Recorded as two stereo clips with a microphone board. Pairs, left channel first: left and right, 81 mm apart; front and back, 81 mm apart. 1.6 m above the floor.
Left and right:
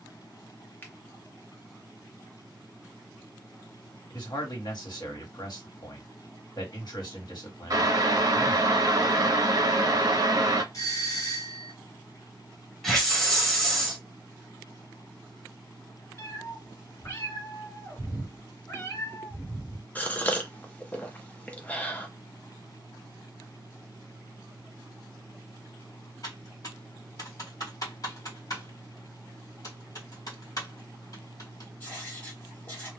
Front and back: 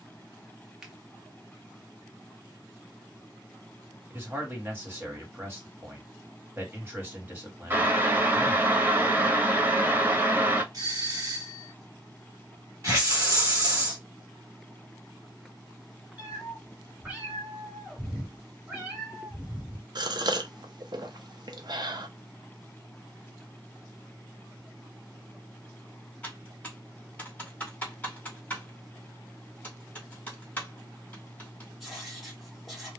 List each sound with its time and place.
0.8 s a finger snap: 110° left, 0.7 m
4.1 s a man speaking: 120° left, 1.2 m
7.7 s boiling: 120° right, 0.6 m
10.7 s a doorbell: 135° left, 0.9 m
12.8 s a hiss: 175° left, 1.3 m
16.2 s a cat meowing: 120° left, 1.8 m
19.9 s a gasp: 160° left, 0.5 m
26.2 s typing on a keyboard: 70° left, 1.3 m
31.8 s writing: 90° left, 1.3 m